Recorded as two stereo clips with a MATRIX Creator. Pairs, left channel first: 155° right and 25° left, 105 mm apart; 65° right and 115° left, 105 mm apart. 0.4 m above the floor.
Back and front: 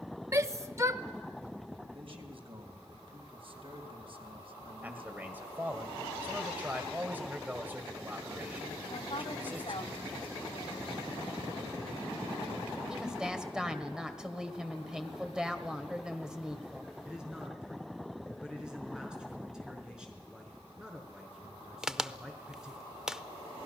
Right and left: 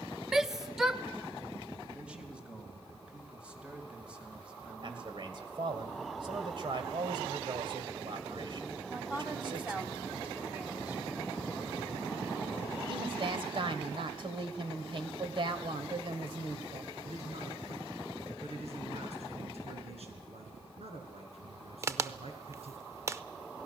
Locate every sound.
0.3 s a shout: 30° left, 0.8 m
1.9 s a man speaking: 35° left, 3 m
4.8 s a man speaking: 90° left, 2 m
8.9 s a woman speaking: 170° right, 3 m
12.9 s a woman speaking: 105° left, 1.7 m
17.0 s a man speaking: 105° left, 5 m
21.8 s a crack: 100° left, 0.6 m